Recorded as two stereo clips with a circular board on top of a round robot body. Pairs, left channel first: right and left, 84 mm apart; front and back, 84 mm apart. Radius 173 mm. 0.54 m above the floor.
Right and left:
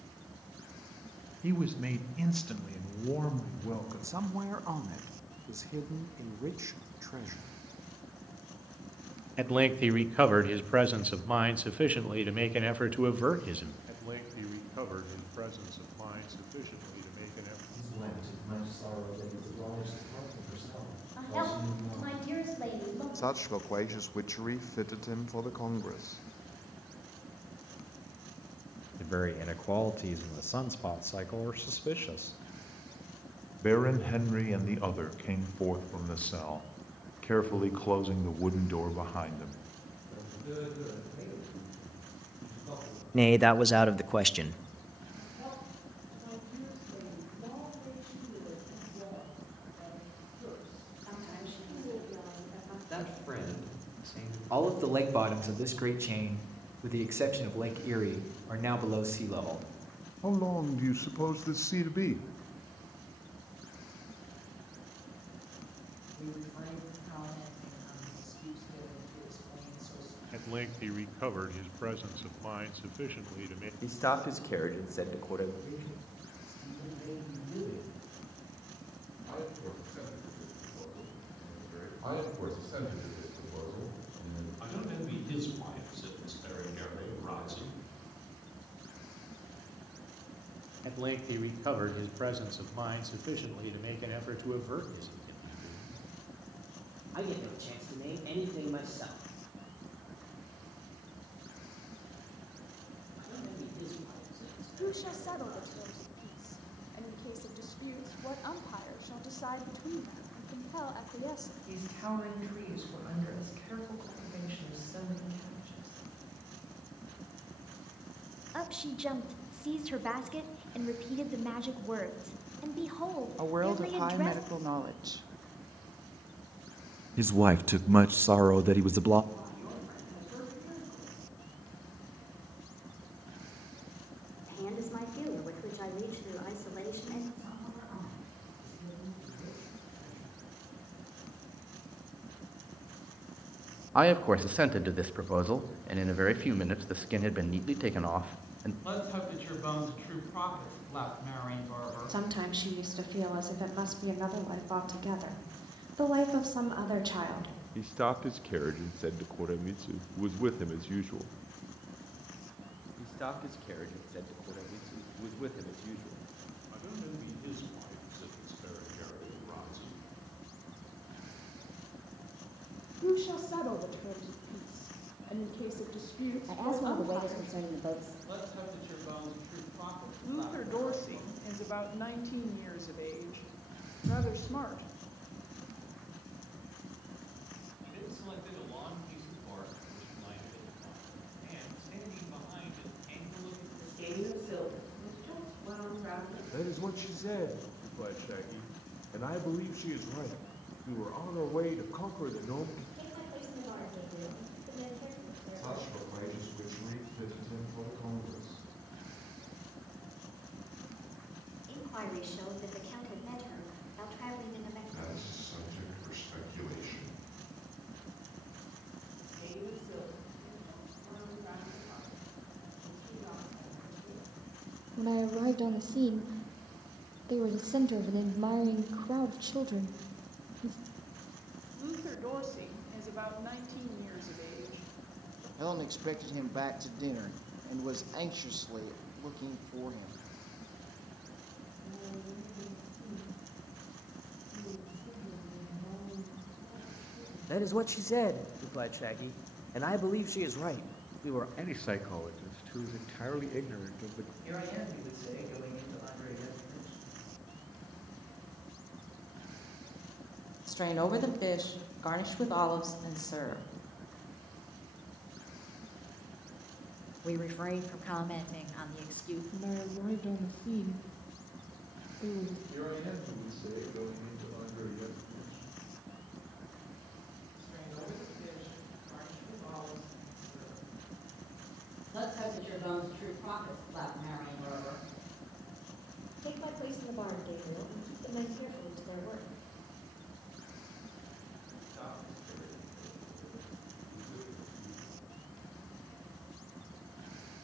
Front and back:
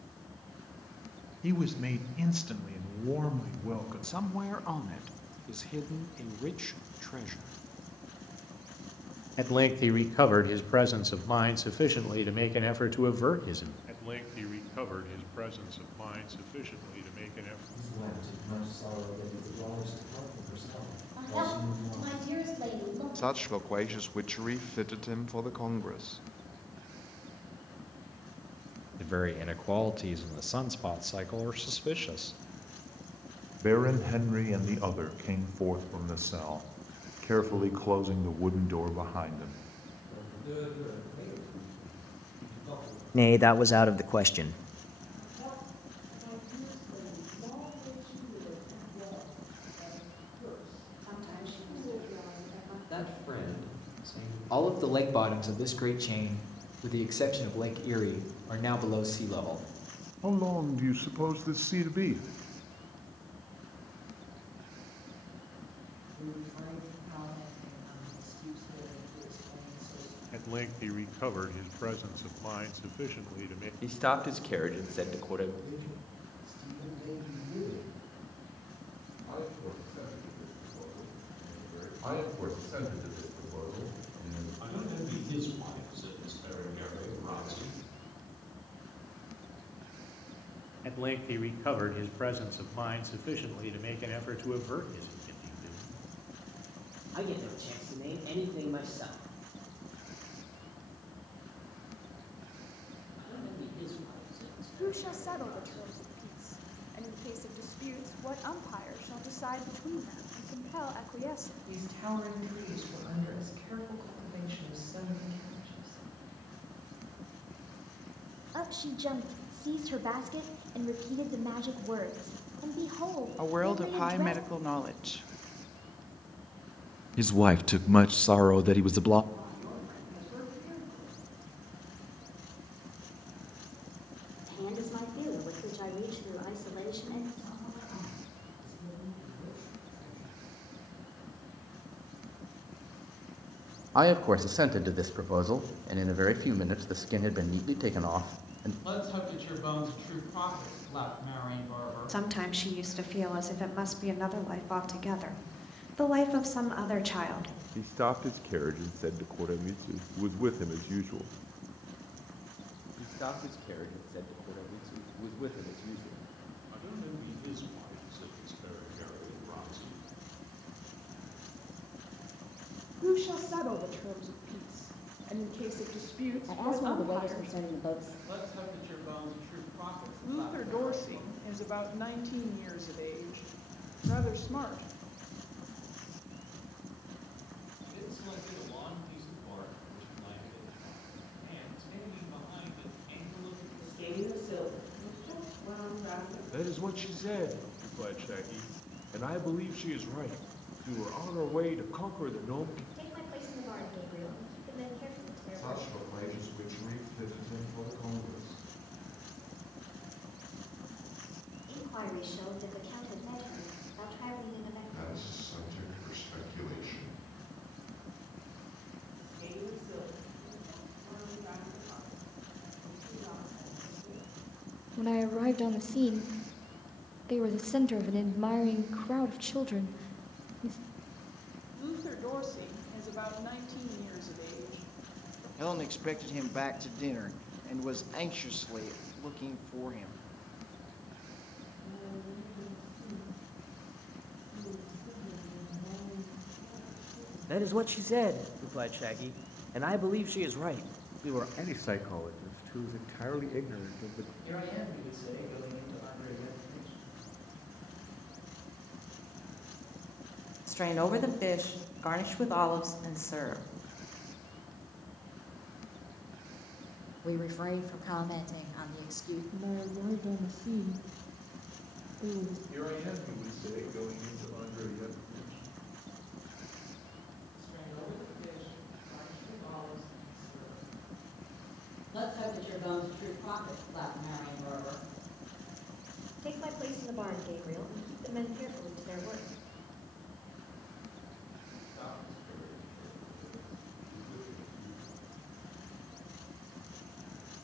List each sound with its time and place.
1.4 s a man speaking: 90° left, 1.2 m; by 4.1 s 105° right, 1.5 m
4.0 s a woman speaking: 75° left, 1.0 m
9.4 s a man speaking: 20° left, 0.8 m
13.9 s a man speaking: 80° left, 1.3 m
17.7 s a man speaking: 15° left, 9 m
21.2 s a woman speaking: 160° right, 4 m
23.1 s a man speaking: 75° right, 0.7 m
29.0 s a man speaking: 85° right, 0.7 m
33.6 s a man speaking: 150° right, 1.1 m
40.1 s a man speaking: 15° left, 8 m
43.1 s a man speaking: 5° right, 0.6 m
45.1 s a woman speaking: 25° left, 7 m
51.0 s a woman speaking: 160° left, 4.5 m
52.9 s a man speaking: 5° right, 3.5 m
54.5 s a man speaking: 35° left, 1.6 m
60.2 s a man speaking: 130° right, 0.8 m
66.2 s a woman speaking: 175° right, 5.5 m
70.3 s a man speaking: 30° left, 0.8 m
73.8 s a man speaking: 70° right, 1.4 m
75.6 s a man speaking: 155° right, 4.5 m
79.2 s a man speaking: straight ahead, 9 m
82.0 s a man speaking: 125° left, 4.5 m
84.6 s a man speaking: straight behind, 5.5 m
90.8 s a man speaking: 60° left, 1.4 m
97.1 s a man speaking: 140° left, 1.6 m
103.2 s a man speaking: 35° left, 8 m
104.8 s a woman speaking: 55° right, 1.2 m
111.7 s a woman speaking: 160° left, 4 m
118.5 s a woman speaking: 170° left, 1.5 m
123.4 s a woman speaking: 85° left, 0.8 m
127.2 s a man speaking: 60° left, 0.6 m
129.3 s a woman speaking: 155° left, 6 m
134.5 s a woman speaking: 30° right, 2 m
137.3 s a woman speaking: 25° left, 7.5 m
143.9 s a man speaking: 160° left, 0.8 m
148.8 s a woman speaking: 25° right, 3 m
152.1 s a woman speaking: 90° left, 2 m
157.8 s a man speaking: 155° left, 0.7 m
163.0 s a man speaking: 10° right, 1.2 m
166.7 s a man speaking: 145° left, 2.5 m
173.0 s a woman speaking: 125° right, 1.5 m
176.5 s a woman speaking: 40° left, 1.1 m
178.3 s a woman speaking: 130° left, 3.5 m
180.2 s a woman speaking: 45° right, 1.6 m
184.0 s a thud: 30° left, 6 m
187.8 s a man speaking: 10° left, 4.5 m
193.8 s a woman speaking: 20° left, 7.5 m
196.5 s a man speaking: 70° right, 1.3 m
202.9 s a woman speaking: 95° left, 4 m
205.6 s a man speaking: 45° left, 6.5 m
211.7 s a woman speaking: 10° right, 3 m
214.9 s a man speaking: 35° left, 6 m
219.2 s a woman speaking: 140° left, 5 m
225.0 s a woman speaking: 85° left, 1.1 m
231.8 s a woman speaking: 35° left, 2.0 m
235.6 s a man speaking: 75° left, 0.9 m
241.8 s a woman speaking: 20° left, 5.5 m
247.5 s a man speaking: 130° right, 0.8 m
251.6 s a man speaking: 25° right, 1.1 m
254.4 s a man speaking: 25° left, 5.5 m
260.7 s a woman speaking: 55° right, 1.5 m
267.2 s a woman speaking: 20° right, 1.5 m
269.5 s a woman speaking: 160° right, 1.1 m
272.7 s a man speaking: 120° left, 3.5 m
277.6 s a woman speaking: 15° left, 8.5 m
282.1 s a woman speaking: 15° left, 5.5 m
286.4 s a woman speaking: 115° right, 2 m
291.7 s a man speaking: 5° left, 4 m